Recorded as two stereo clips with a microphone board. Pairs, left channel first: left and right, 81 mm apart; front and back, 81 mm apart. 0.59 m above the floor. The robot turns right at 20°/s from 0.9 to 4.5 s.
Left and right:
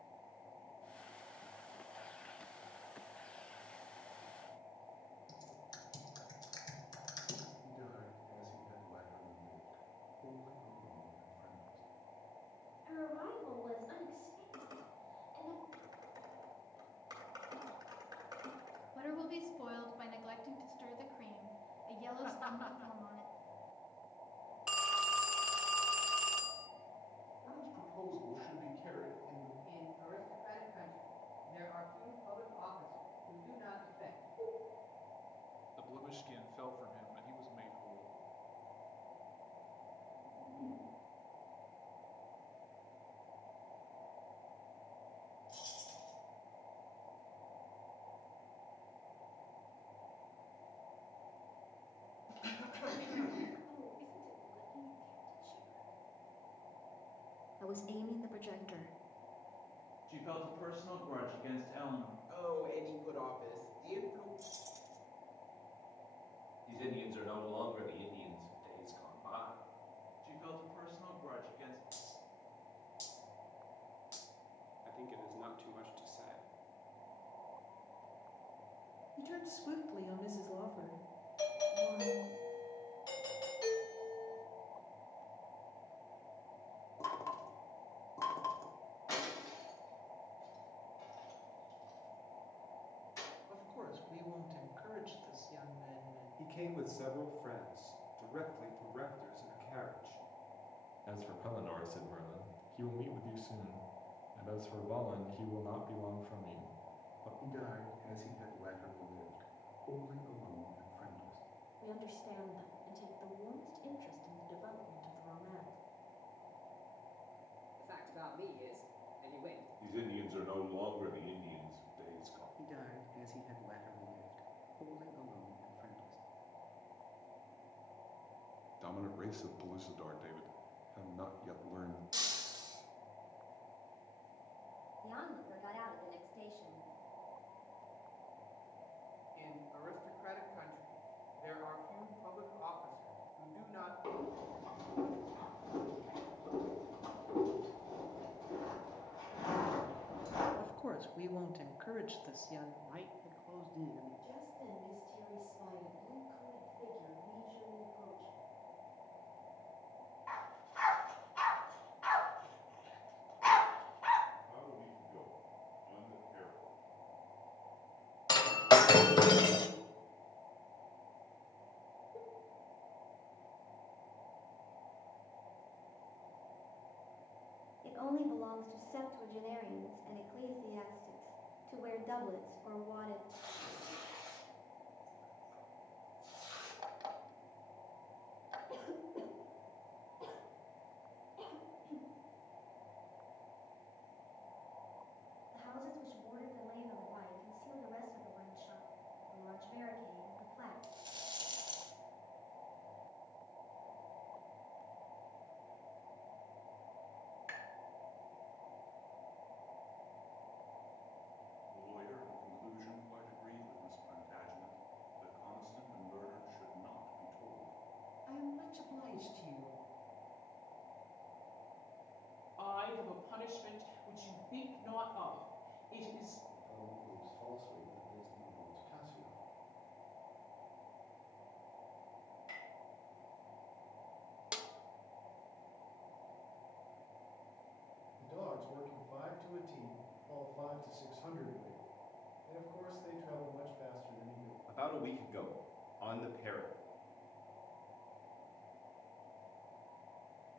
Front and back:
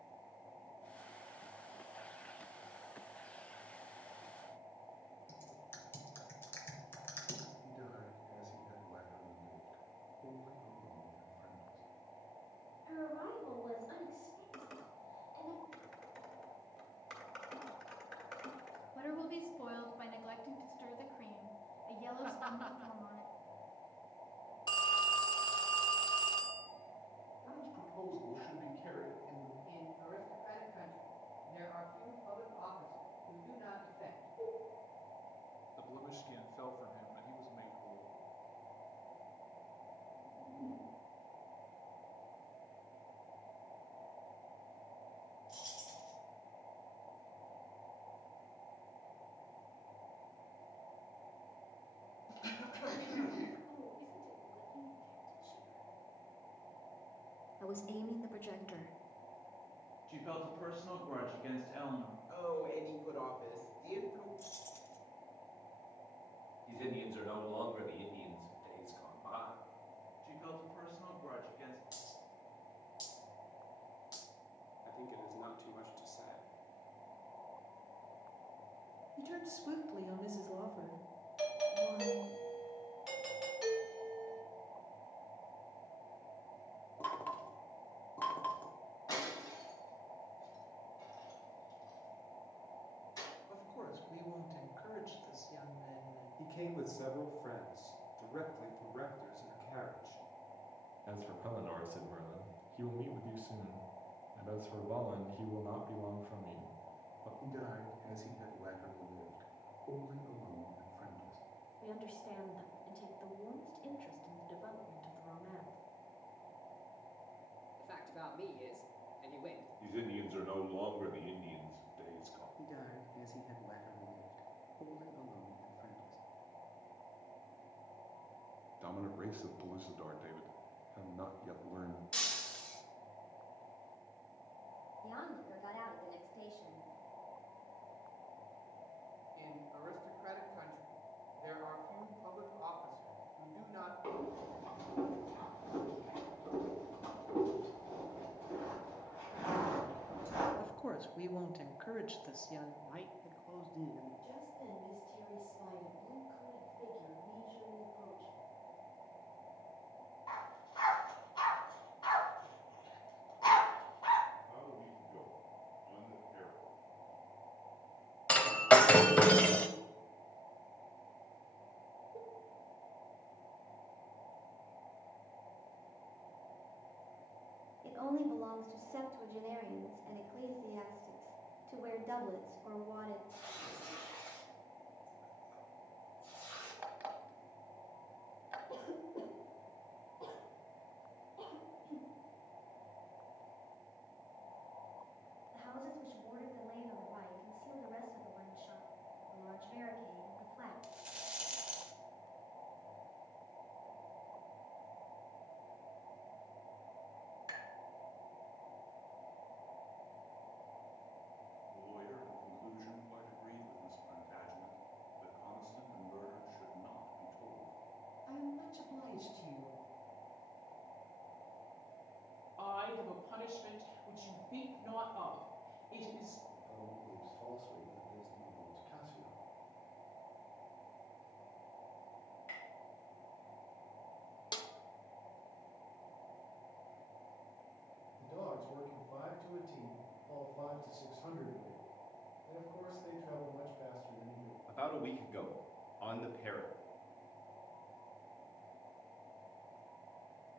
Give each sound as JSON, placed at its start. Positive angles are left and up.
{"t": 5.3, "sound": "typing on a keyboard", "azimuth_deg": 60, "distance_m": 1.0}
{"t": 7.6, "sound": "a man speaking", "azimuth_deg": 95, "distance_m": 2.0}
{"t": 12.8, "sound": "a woman speaking", "azimuth_deg": 20, "distance_m": 2.0}
{"t": 14.5, "sound": "typing on a keyboard", "azimuth_deg": -85, "distance_m": 1.5}
{"t": 18.9, "sound": "a woman speaking", "azimuth_deg": 30, "distance_m": 1.0}
{"t": 22.2, "sound": "laughter", "azimuth_deg": 120, "distance_m": 0.7}
{"t": 24.7, "sound": "a phone ringing", "azimuth_deg": -10, "distance_m": 0.6}
{"t": 27.4, "sound": "a man speaking", "azimuth_deg": 60, "distance_m": 3.0}
{"t": 29.6, "sound": "a man speaking", "azimuth_deg": 35, "distance_m": 3.0}
{"t": 34.4, "sound": "a cowbell", "azimuth_deg": 50, "distance_m": 2.5}
{"t": 35.8, "sound": "a man speaking", "azimuth_deg": 5, "distance_m": 0.9}
{"t": 40.1, "sound": "a whoosh", "azimuth_deg": 30, "distance_m": 2.5}
{"t": 45.5, "sound": "keys jangling", "azimuth_deg": 95, "distance_m": 2.5}
{"t": 52.3, "sound": "throat clearing", "azimuth_deg": 40, "distance_m": 1.2}
{"t": 53.7, "sound": "a woman speaking", "azimuth_deg": 30, "distance_m": 2.5}
{"t": 57.6, "sound": "a woman speaking", "azimuth_deg": 45, "distance_m": 0.8}
{"t": 60.1, "sound": "a woman speaking", "azimuth_deg": 75, "distance_m": 1.2}
{"t": 62.3, "sound": "a woman speaking", "azimuth_deg": 50, "distance_m": 2.0}
{"t": 64.4, "sound": "keys jangling", "azimuth_deg": -50, "distance_m": 0.7}
{"t": 66.7, "sound": "a man speaking", "azimuth_deg": 55, "distance_m": 3.0}
{"t": 70.2, "sound": "a woman speaking", "azimuth_deg": 60, "distance_m": 3.5}
{"t": 71.9, "sound": "a dropped coin", "azimuth_deg": 35, "distance_m": 3.5}
{"t": 74.8, "sound": "a man speaking", "azimuth_deg": -20, "distance_m": 1.0}
{"t": 79.2, "sound": "a woman speaking", "azimuth_deg": 135, "distance_m": 1.1}
{"t": 81.4, "sound": "a doorbell", "azimuth_deg": 95, "distance_m": 2.0}
{"t": 87.0, "sound": "knocking", "azimuth_deg": 60, "distance_m": 0.6}
{"t": 89.1, "sound": "breaking glass", "azimuth_deg": 40, "distance_m": 2.5}
{"t": 93.5, "sound": "a woman speaking", "azimuth_deg": -20, "distance_m": 1.4}
{"t": 96.4, "sound": "a man speaking", "azimuth_deg": 35, "distance_m": 2.0}
{"t": 101.1, "sound": "a man speaking", "azimuth_deg": 150, "distance_m": 1.0}
{"t": 107.4, "sound": "a man speaking", "azimuth_deg": 145, "distance_m": 1.8}
{"t": 111.8, "sound": "a woman speaking", "azimuth_deg": 70, "distance_m": 1.3}
{"t": 117.8, "sound": "a man speaking", "azimuth_deg": -80, "distance_m": 1.3}
{"t": 119.8, "sound": "a man speaking", "azimuth_deg": -105, "distance_m": 1.0}
{"t": 122.6, "sound": "a man speaking", "azimuth_deg": -10, "distance_m": 0.9}
{"t": 128.8, "sound": "a man speaking", "azimuth_deg": 170, "distance_m": 0.8}
{"t": 132.1, "sound": "breaking glass", "azimuth_deg": -75, "distance_m": 0.8}
{"t": 135.0, "sound": "a woman speaking", "azimuth_deg": 35, "distance_m": 1.7}
{"t": 139.3, "sound": "a man speaking", "azimuth_deg": 145, "distance_m": 1.4}
{"t": 144.0, "sound": "breathing", "azimuth_deg": 65, "distance_m": 3.0}
{"t": 150.6, "sound": "a woman speaking", "azimuth_deg": 55, "distance_m": 0.6}
{"t": 152.8, "sound": "a man speaking", "azimuth_deg": -50, "distance_m": 0.6}
{"t": 154.2, "sound": "a woman speaking", "azimuth_deg": 70, "distance_m": 2.5}
{"t": 160.3, "sound": "a dog barking", "azimuth_deg": 20, "distance_m": 1.6}
{"t": 164.4, "sound": "a man speaking", "azimuth_deg": 35, "distance_m": 3.5}
{"t": 168.3, "sound": "breaking glass", "azimuth_deg": 70, "distance_m": 0.6}
{"t": 172.1, "sound": "a cowbell", "azimuth_deg": 170, "distance_m": 0.8}
{"t": 177.8, "sound": "a woman speaking", "azimuth_deg": 135, "distance_m": 1.3}
{"t": 183.3, "sound": "tearing paper", "azimuth_deg": 65, "distance_m": 2.5}
{"t": 186.8, "sound": "an alarm clock", "azimuth_deg": -115, "distance_m": 1.2}
{"t": 188.7, "sound": "a cough", "azimuth_deg": 10, "distance_m": 1.5}
{"t": 195.5, "sound": "a woman speaking", "azimuth_deg": 115, "distance_m": 2.0}
{"t": 200.8, "sound": "a rattle", "azimuth_deg": -105, "distance_m": 0.6}
{"t": 207.5, "sound": "tapping", "azimuth_deg": -155, "distance_m": 1.1}
{"t": 211.7, "sound": "a man speaking", "azimuth_deg": 40, "distance_m": 2.5}
{"t": 218.3, "sound": "a woman speaking", "azimuth_deg": 30, "distance_m": 2.5}
{"t": 222.6, "sound": "a woman speaking", "azimuth_deg": 130, "distance_m": 1.0}
{"t": 226.5, "sound": "a man speaking", "azimuth_deg": 85, "distance_m": 2.5}
{"t": 232.5, "sound": "tapping", "azimuth_deg": 65, "distance_m": 2.5}
{"t": 234.5, "sound": "a snare drum", "azimuth_deg": -15, "distance_m": 0.6}
{"t": 238.2, "sound": "a man speaking", "azimuth_deg": 40, "distance_m": 1.6}
{"t": 244.7, "sound": "a man speaking", "azimuth_deg": 55, "distance_m": 1.0}